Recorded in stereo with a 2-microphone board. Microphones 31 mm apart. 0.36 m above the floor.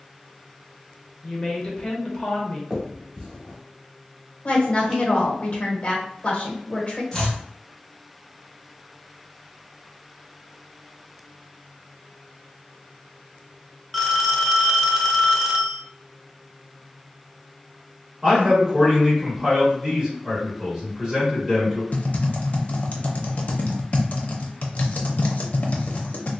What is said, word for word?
You may depend upon me. Why, it's nothing at all, returned Beth, flushing. We're tricked. I have accordingly compiled these articles and presented them to...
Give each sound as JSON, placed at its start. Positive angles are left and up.
{"t": 1.2, "sound": "a woman speaking", "side_deg": 25, "distance_m": 1.0}
{"t": 2.7, "sound": "a finger snap", "side_deg": -5, "distance_m": 1.4}
{"t": 4.4, "sound": "a woman speaking", "side_deg": 40, "distance_m": 1.2}
{"t": 7.1, "sound": "chopping", "side_deg": 20, "distance_m": 1.4}
{"t": 13.9, "sound": "a phone ringing", "side_deg": -5, "distance_m": 0.5}
{"t": 18.2, "sound": "a man speaking", "side_deg": -20, "distance_m": 1.3}
{"t": 21.9, "sound": "typing on a keyboard", "side_deg": 50, "distance_m": 0.6}